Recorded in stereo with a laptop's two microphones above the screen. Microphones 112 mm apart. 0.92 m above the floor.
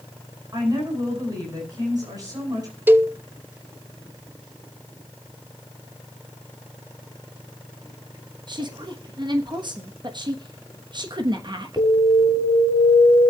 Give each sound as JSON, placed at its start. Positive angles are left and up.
{"t": 0.5, "sound": "a woman speaking", "side_deg": -35, "distance_m": 8.5}
{"t": 2.9, "sound": "a cowbell", "side_deg": -20, "distance_m": 0.7}
{"t": 8.5, "sound": "a woman speaking", "side_deg": -45, "distance_m": 1.1}
{"t": 11.8, "sound": "an alarm", "side_deg": 10, "distance_m": 4.0}